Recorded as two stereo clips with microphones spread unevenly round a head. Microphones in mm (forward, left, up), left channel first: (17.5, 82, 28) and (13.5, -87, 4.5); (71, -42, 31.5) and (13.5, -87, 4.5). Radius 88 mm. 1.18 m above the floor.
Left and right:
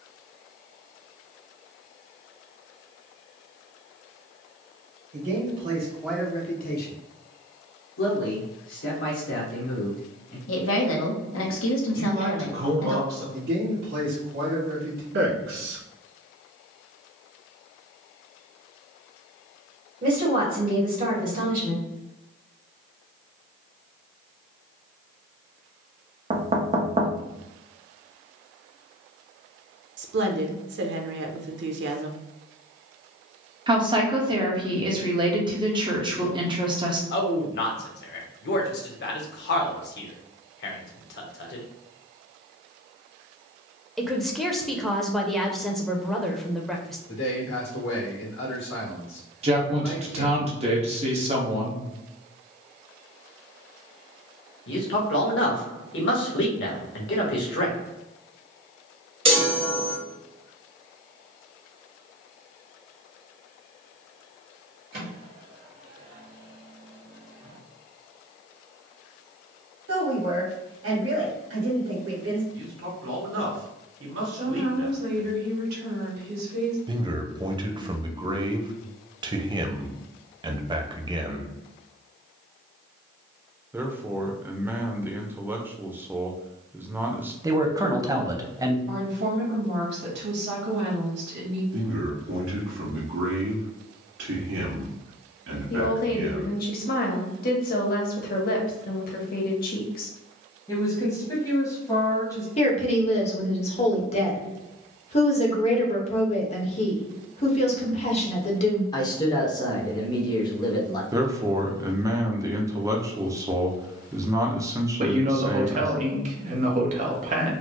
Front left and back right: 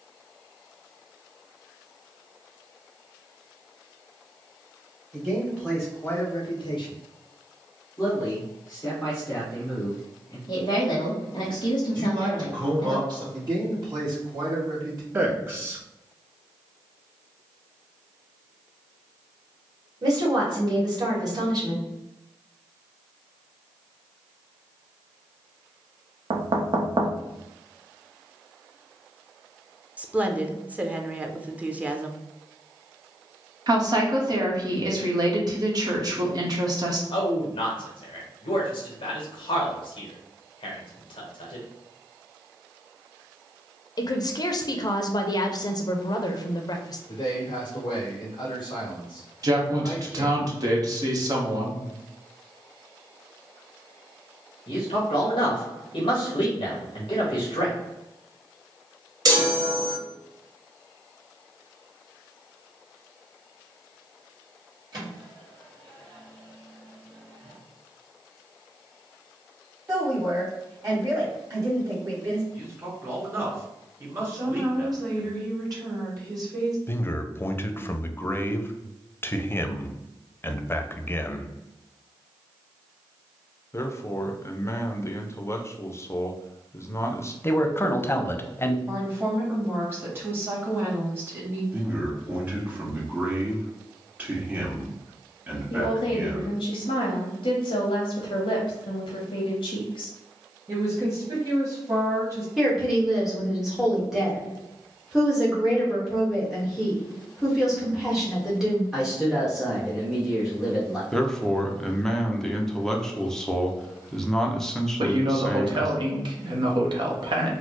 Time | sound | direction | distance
5.1 | a man speaking | 90° right | 1.4 m
8.0 | a man speaking | 110° left | 1.2 m
10.5 | a woman speaking | 95° left | 0.8 m
11.9 | a man speaking | 140° right | 1.3 m
13.3 | a man speaking | 120° right | 1.5 m
15.1 | a man speaking | 85° right | 1.4 m
20.0 | a woman speaking | 130° right | 1.5 m
26.3 | knocking | 145° right | 0.5 m
30.0 | a woman speaking | 70° right | 0.6 m
33.7 | a woman speaking | 150° right | 0.8 m
37.1 | a man speaking | 65° left | 1.0 m
44.0 | a woman speaking | 5° right | 0.5 m
47.1 | a man speaking | 90° left | 1.8 m
49.4 | a man speaking | 140° right | 1.0 m
54.7 | a man speaking | 70° left | 1.3 m
59.2 | a chime | 145° right | 1.3 m
64.9 | a microwave | 130° right | 1.6 m
69.9 | a woman speaking | 100° right | 1.9 m
72.5 | a man speaking | 85° right | 1.9 m
74.3 | a woman speaking | 120° right | 2.0 m
76.9 | a man speaking | 30° right | 0.6 m
83.7 | a man speaking | 25° right | 0.6 m
87.4 | a man speaking | 20° right | 0.6 m
88.9 | a woman speaking | 90° right | 1.4 m
91.7 | a man speaking | 80° right | 1.7 m
95.7 | a woman speaking | 50° left | 1.0 m
100.7 | a woman speaking | 160° left | 1.0 m
102.6 | a woman speaking | 145° left | 0.9 m
108.9 | a man speaking | 155° left | 0.9 m
111.1 | a man speaking | 80° right | 0.6 m
115.0 | a man speaking | 140° right | 0.7 m